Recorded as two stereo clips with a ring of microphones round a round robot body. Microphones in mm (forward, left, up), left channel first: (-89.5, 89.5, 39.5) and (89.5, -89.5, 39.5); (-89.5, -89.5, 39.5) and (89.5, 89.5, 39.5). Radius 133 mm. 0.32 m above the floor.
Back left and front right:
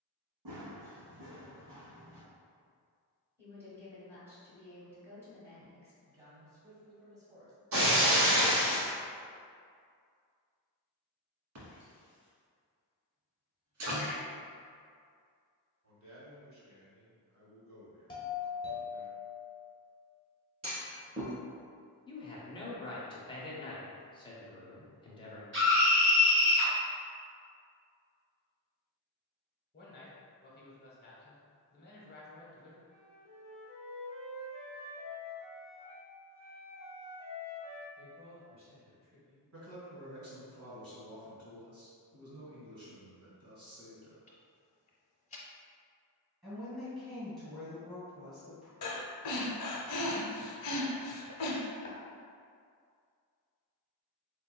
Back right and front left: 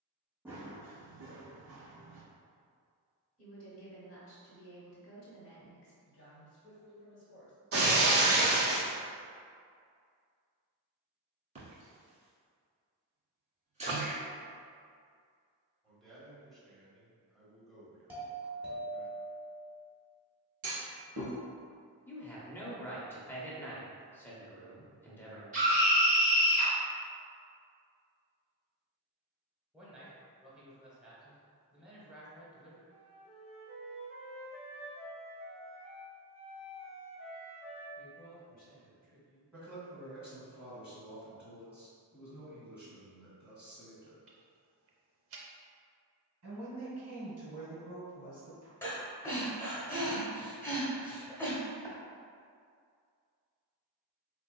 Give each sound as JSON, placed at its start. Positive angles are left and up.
{"t": 0.5, "sound": "running footsteps", "azimuth_deg": -40, "distance_m": 1.0}
{"t": 3.4, "sound": "a woman speaking", "azimuth_deg": -125, "distance_m": 1.5}
{"t": 6.1, "sound": "a man speaking", "azimuth_deg": -115, "distance_m": 1.7}
{"t": 7.7, "sound": "breaking glass", "azimuth_deg": -5, "distance_m": 1.1}
{"t": 11.6, "sound": "a splash", "azimuth_deg": -20, "distance_m": 1.4}
{"t": 15.8, "sound": "a man speaking", "azimuth_deg": -45, "distance_m": 1.3}
{"t": 18.1, "sound": "a doorbell", "azimuth_deg": 110, "distance_m": 1.6}
{"t": 20.6, "sound": "a clunk", "azimuth_deg": 25, "distance_m": 1.2}
{"t": 22.1, "sound": "a man speaking", "azimuth_deg": 155, "distance_m": 0.9}
{"t": 25.5, "sound": "a scream", "azimuth_deg": -10, "distance_m": 1.9}
{"t": 29.7, "sound": "a man speaking", "azimuth_deg": 130, "distance_m": 1.1}
{"t": 32.9, "sound": "a flute", "azimuth_deg": -40, "distance_m": 1.5}
{"t": 38.0, "sound": "a man speaking", "azimuth_deg": -100, "distance_m": 1.6}
{"t": 39.5, "sound": "a man speaking", "azimuth_deg": -40, "distance_m": 1.9}
{"t": 44.3, "sound": "ticking", "azimuth_deg": 75, "distance_m": 0.7}
{"t": 46.4, "sound": "a woman speaking", "azimuth_deg": 25, "distance_m": 1.8}
{"t": 48.8, "sound": "breathing", "azimuth_deg": 145, "distance_m": 0.8}
{"t": 51.9, "sound": "tapping", "azimuth_deg": 155, "distance_m": 1.2}